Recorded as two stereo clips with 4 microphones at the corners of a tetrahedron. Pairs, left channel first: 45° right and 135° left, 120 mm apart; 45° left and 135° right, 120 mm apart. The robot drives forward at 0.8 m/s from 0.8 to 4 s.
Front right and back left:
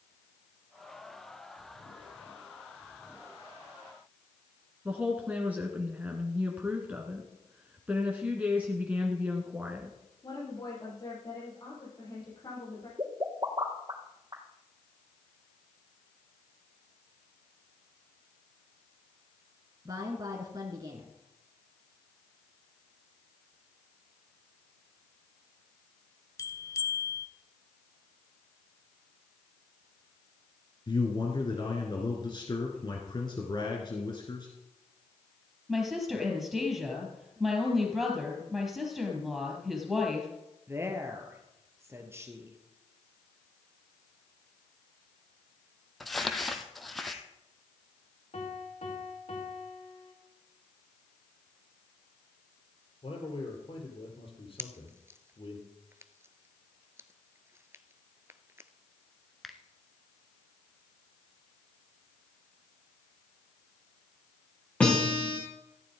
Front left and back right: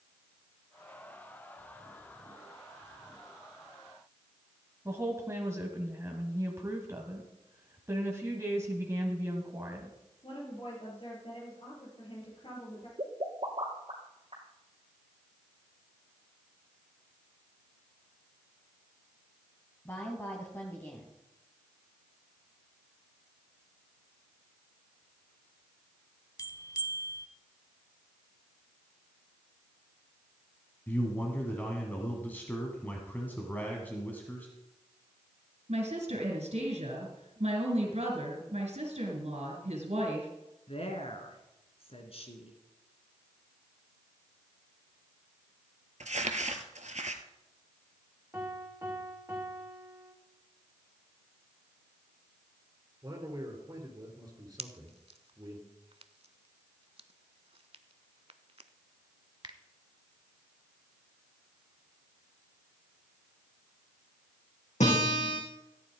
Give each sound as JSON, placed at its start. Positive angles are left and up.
{"t": 4.8, "sound": "a woman speaking", "azimuth_deg": -165, "distance_m": 1.4}
{"t": 10.2, "sound": "a woman speaking", "azimuth_deg": 5, "distance_m": 6.0}
{"t": 13.0, "sound": "a pop", "azimuth_deg": -170, "distance_m": 2.0}
{"t": 19.9, "sound": "a woman speaking", "azimuth_deg": 105, "distance_m": 1.7}
{"t": 26.4, "sound": "a bell", "azimuth_deg": 0, "distance_m": 0.6}
{"t": 30.9, "sound": "a man speaking", "azimuth_deg": -25, "distance_m": 1.7}
{"t": 35.7, "sound": "a woman speaking", "azimuth_deg": -140, "distance_m": 3.0}
{"t": 40.7, "sound": "a woman speaking", "azimuth_deg": 70, "distance_m": 2.0}
{"t": 46.0, "sound": "crumpling", "azimuth_deg": -135, "distance_m": 1.2}
{"t": 48.3, "sound": "a piano", "azimuth_deg": -65, "distance_m": 2.5}
{"t": 53.0, "sound": "a man speaking", "azimuth_deg": -80, "distance_m": 3.5}
{"t": 54.6, "sound": "a pop", "azimuth_deg": -160, "distance_m": 0.7}
{"t": 59.4, "sound": "a finger snap", "azimuth_deg": -135, "distance_m": 1.0}
{"t": 64.8, "sound": "a guitar", "azimuth_deg": 35, "distance_m": 6.0}